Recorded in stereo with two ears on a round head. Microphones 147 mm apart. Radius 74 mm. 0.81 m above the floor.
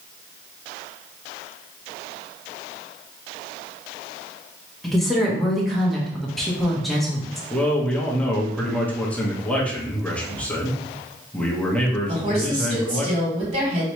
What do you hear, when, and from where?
4.8 s a woman speaking: centre (ahead or behind), 1.2 m
7.5 s a man speaking: 10° left (ahead or behind), 1.0 m
12.1 s a woman speaking: 40° right (ahead or behind), 2.5 m